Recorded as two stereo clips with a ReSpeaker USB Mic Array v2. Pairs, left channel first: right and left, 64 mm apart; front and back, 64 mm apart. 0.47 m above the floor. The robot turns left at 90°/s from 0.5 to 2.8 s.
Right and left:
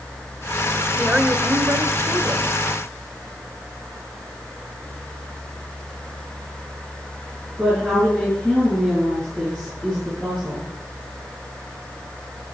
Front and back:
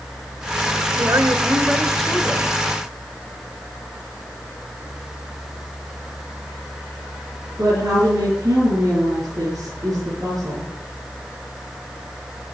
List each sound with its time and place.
1.0 s a woman speaking: 175° left, 1.3 m; by 2.5 s 35° left, 1.3 m
7.6 s a woman speaking: 170° left, 7 m